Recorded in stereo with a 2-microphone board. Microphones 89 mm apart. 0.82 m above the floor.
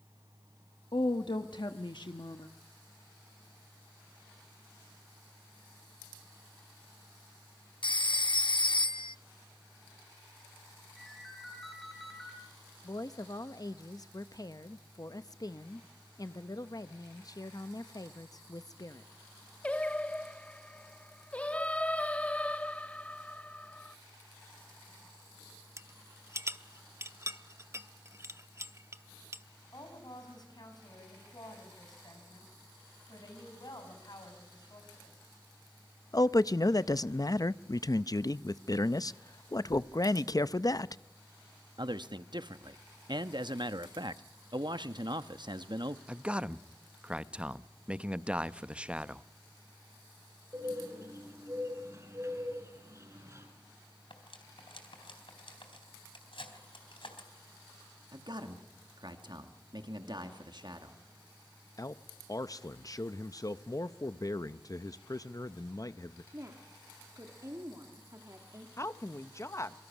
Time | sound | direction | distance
0.9 | a woman speaking | 60° left (ahead or behind) | 1.1 m
7.8 | a phone ringing | 75° left (ahead or behind) | 0.7 m
11.0 | a ringtone | centre (ahead or behind) | 6.5 m
12.8 | a woman speaking | 45° left (ahead or behind) | 0.8 m
19.6 | singing | 15° left (ahead or behind) | 0.6 m
25.8 | a rattle | 35° right (ahead or behind) | 0.8 m
29.7 | a woman speaking | 55° left (ahead or behind) | 5.5 m
36.1 | a man speaking | 45° left (ahead or behind) | 0.5 m
41.8 | a man speaking | 60° right (ahead or behind) | 0.8 m
46.1 | a man speaking | 15° right (ahead or behind) | 0.6 m
50.5 | a bird | 35° right (ahead or behind) | 4.5 m
54.1 | cutlery clinking | 80° left | 3.5 m
58.1 | a man speaking | 60° right (ahead or behind) | 2.0 m
61.8 | a man speaking | 45° left (ahead or behind) | 0.6 m
66.3 | a woman speaking | 40° right (ahead or behind) | 2 m
68.8 | a woman speaking | 35° left (ahead or behind) | 0.8 m